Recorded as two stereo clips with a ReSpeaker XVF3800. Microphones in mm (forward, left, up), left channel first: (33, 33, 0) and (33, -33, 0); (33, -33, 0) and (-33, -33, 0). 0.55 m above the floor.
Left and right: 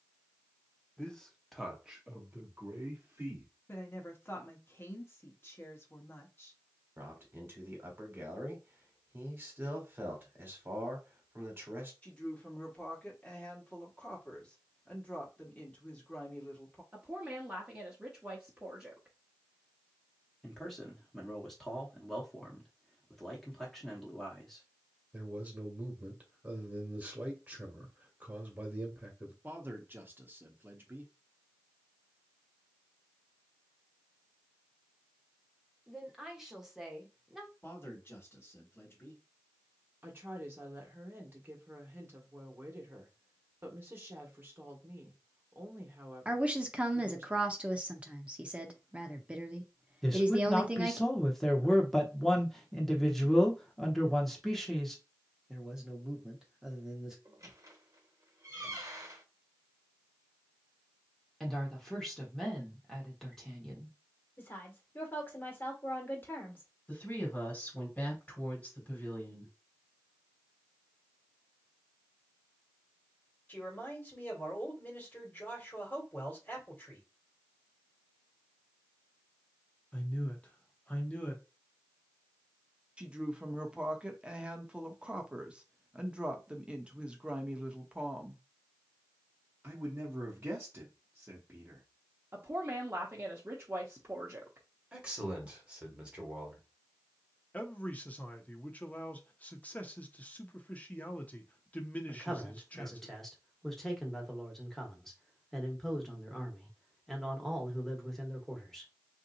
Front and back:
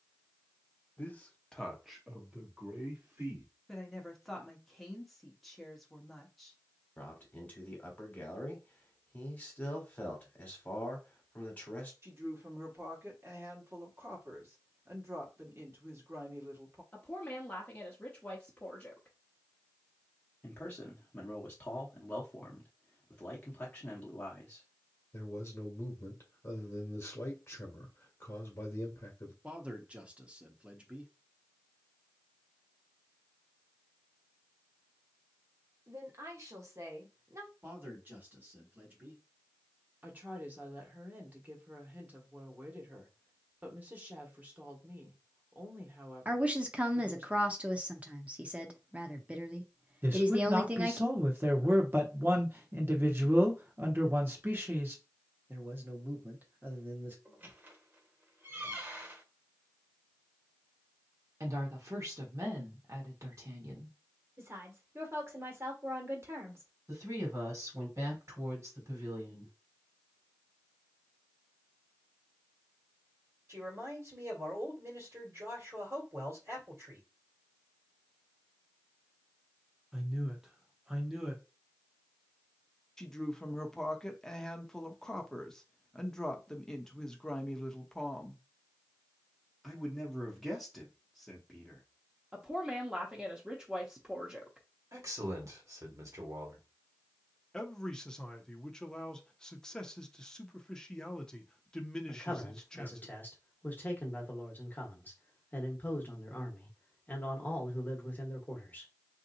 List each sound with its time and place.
1.0 s a man speaking: 20° left, 1.0 m; by 3.5 s 140° right, 1.6 m
3.7 s a woman speaking: 85° left, 1.0 m
7.0 s a man speaking: 55° right, 1.5 m
12.0 s a woman speaking: 155° left, 1.4 m
16.9 s a woman speaking: 40° right, 0.9 m
20.4 s a man speaking: straight ahead, 0.9 m
25.1 s a man speaking: 40° right, 1.3 m
29.4 s a man speaking: 120° right, 0.8 m
35.9 s a woman speaking: 170° right, 1.2 m
37.6 s a man speaking: 130° left, 1.7 m
40.0 s a woman speaking: 130° right, 1.3 m
46.2 s a woman speaking: 135° right, 0.6 m
50.0 s a man speaking: 175° left, 0.9 m
55.5 s a man speaking: 160° right, 1.3 m
57.2 s a squeak: 120° right, 1.1 m
61.4 s a woman speaking: 170° left, 1.1 m
64.4 s a woman speaking: 140° left, 1.5 m
66.9 s a woman speaking: 145° left, 2.0 m
73.5 s a man speaking: 150° left, 1.9 m
79.9 s a man speaking: 110° left, 0.7 m
83.0 s a woman speaking: 60° right, 0.7 m
89.6 s a man speaking: 85° right, 0.9 m
92.3 s a woman speaking: 115° right, 0.8 m
94.9 s a man speaking: 160° right, 1.5 m
97.5 s a man speaking: 60° left, 0.6 m
102.1 s a man speaking: 5° left, 1.2 m